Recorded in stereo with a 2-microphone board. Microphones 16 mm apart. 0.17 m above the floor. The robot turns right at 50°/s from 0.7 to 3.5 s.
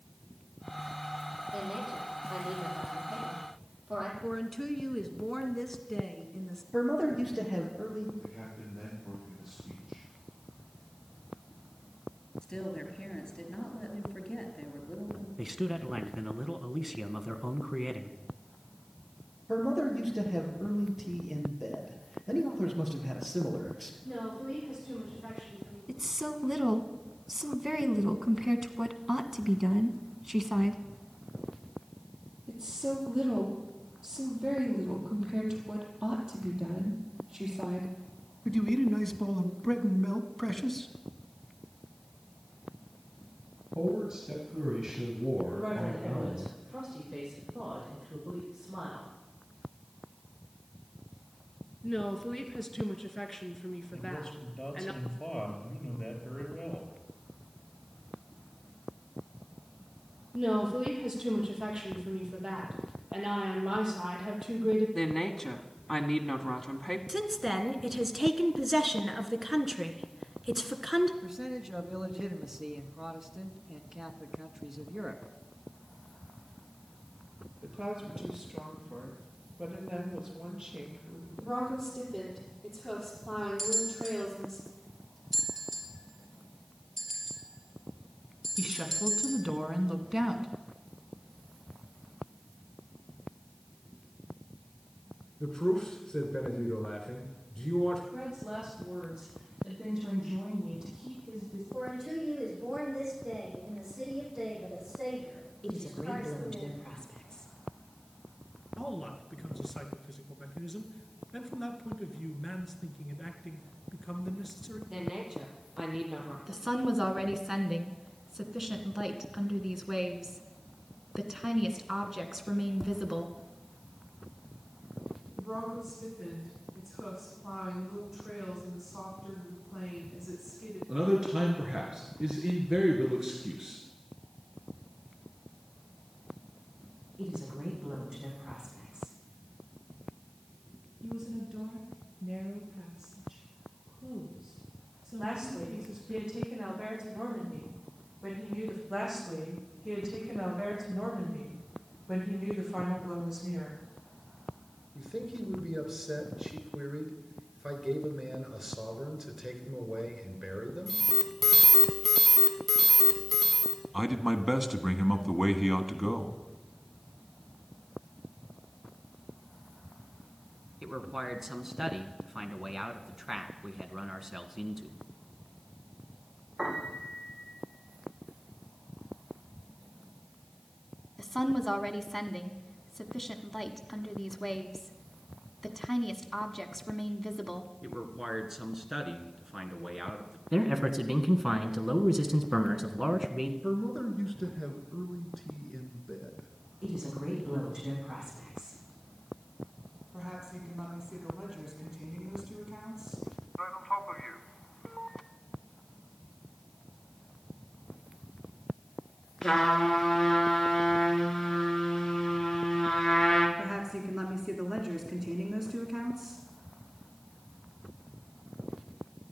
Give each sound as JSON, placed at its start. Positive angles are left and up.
{"t": 1.5, "sound": "a woman speaking", "azimuth_deg": -170, "distance_m": 5.5}
{"t": 4.2, "sound": "a woman speaking", "side_deg": 15, "distance_m": 1.5}
{"t": 6.7, "sound": "a man speaking", "side_deg": -30, "distance_m": 4.0}
{"t": 8.2, "sound": "a man speaking", "side_deg": -50, "distance_m": 7.0}
{"t": 12.4, "sound": "a woman speaking", "side_deg": 50, "distance_m": 3.5}
{"t": 15.4, "sound": "a man speaking", "side_deg": -20, "distance_m": 1.3}
{"t": 19.5, "sound": "a man speaking", "side_deg": -20, "distance_m": 3.5}
{"t": 24.0, "sound": "a woman speaking", "side_deg": -60, "distance_m": 7.5}
{"t": 25.9, "sound": "a woman speaking", "side_deg": -30, "distance_m": 1.4}
{"t": 32.5, "sound": "a woman speaking", "side_deg": -65, "distance_m": 5.0}
{"t": 38.5, "sound": "a man speaking", "side_deg": 10, "distance_m": 1.6}
{"t": 43.8, "sound": "a man speaking", "side_deg": -40, "distance_m": 3.5}
{"t": 45.5, "sound": "a woman speaking", "side_deg": -70, "distance_m": 8.0}
{"t": 51.8, "sound": "a woman speaking", "side_deg": 10, "distance_m": 2.5}
{"t": 53.9, "sound": "a man speaking", "side_deg": 30, "distance_m": 4.0}
{"t": 60.3, "sound": "a woman speaking", "side_deg": -75, "distance_m": 5.5}
{"t": 65.0, "sound": "a woman speaking", "side_deg": 20, "distance_m": 1.2}
{"t": 67.1, "sound": "a woman speaking", "side_deg": -20, "distance_m": 1.7}
{"t": 71.2, "sound": "a man speaking", "side_deg": -40, "distance_m": 1.4}
{"t": 77.6, "sound": "a woman speaking", "side_deg": -70, "distance_m": 5.0}
{"t": 81.4, "sound": "a woman speaking", "side_deg": 0, "distance_m": 5.0}
{"t": 83.6, "sound": "a bell", "side_deg": 5, "distance_m": 5.0}
{"t": 88.6, "sound": "a woman speaking", "side_deg": -40, "distance_m": 1.9}
{"t": 95.4, "sound": "a man speaking", "side_deg": 45, "distance_m": 2.0}
{"t": 98.1, "sound": "a woman speaking", "side_deg": -65, "distance_m": 5.5}
{"t": 101.7, "sound": "a woman speaking", "side_deg": -40, "distance_m": 9.0}
{"t": 105.6, "sound": "a woman speaking", "side_deg": 40, "distance_m": 3.5}
{"t": 108.8, "sound": "a man speaking", "side_deg": 0, "distance_m": 2.5}
{"t": 114.9, "sound": "a woman speaking", "side_deg": -50, "distance_m": 5.0}
{"t": 116.5, "sound": "a woman speaking", "side_deg": -35, "distance_m": 1.8}
{"t": 122.8, "sound": "tapping", "side_deg": -5, "distance_m": 0.8}
{"t": 125.4, "sound": "a woman speaking", "side_deg": -15, "distance_m": 8.0}
{"t": 130.9, "sound": "a man speaking", "side_deg": -50, "distance_m": 2.5}
{"t": 137.2, "sound": "a woman speaking", "side_deg": -75, "distance_m": 8.5}
{"t": 141.0, "sound": "a woman speaking", "side_deg": -55, "distance_m": 2.5}
{"t": 145.2, "sound": "a woman speaking", "side_deg": -70, "distance_m": 8.0}
{"t": 148.9, "sound": "a woman speaking", "side_deg": -30, "distance_m": 9.0}
{"t": 154.9, "sound": "a man speaking", "side_deg": -40, "distance_m": 3.0}
{"t": 160.9, "sound": "an alarm", "side_deg": -5, "distance_m": 1.4}
{"t": 163.9, "sound": "a man speaking", "side_deg": -15, "distance_m": 1.3}
{"t": 170.8, "sound": "a man speaking", "side_deg": -35, "distance_m": 1.6}
{"t": 176.6, "sound": "a piano", "side_deg": -75, "distance_m": 4.5}
{"t": 181.2, "sound": "a woman speaking", "side_deg": 10, "distance_m": 1.1}
{"t": 187.8, "sound": "a man speaking", "side_deg": -30, "distance_m": 1.7}
{"t": 190.5, "sound": "a man speaking", "side_deg": -25, "distance_m": 1.6}
{"t": 193.6, "sound": "a man speaking", "side_deg": 10, "distance_m": 2.0}
{"t": 196.8, "sound": "a woman speaking", "side_deg": -60, "distance_m": 8.5}
{"t": 200.1, "sound": "a woman speaking", "side_deg": -45, "distance_m": 5.0}
{"t": 203.6, "sound": "a man speaking", "side_deg": 20, "distance_m": 1.2}
{"t": 209.4, "sound": "a trumpet", "side_deg": 30, "distance_m": 2.5}
{"t": 213.6, "sound": "a woman speaking", "side_deg": -30, "distance_m": 1.6}